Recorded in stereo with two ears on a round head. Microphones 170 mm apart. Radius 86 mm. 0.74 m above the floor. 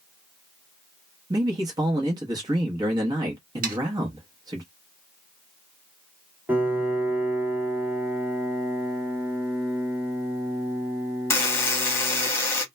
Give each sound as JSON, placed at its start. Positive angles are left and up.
{"t": 1.3, "sound": "a man speaking", "side_deg": -20, "distance_m": 0.9}
{"t": 3.6, "sound": "sawing", "side_deg": -45, "distance_m": 0.7}
{"t": 6.5, "sound": "a piano", "side_deg": -10, "distance_m": 0.6}
{"t": 11.3, "sound": "a buzzer", "side_deg": 15, "distance_m": 0.8}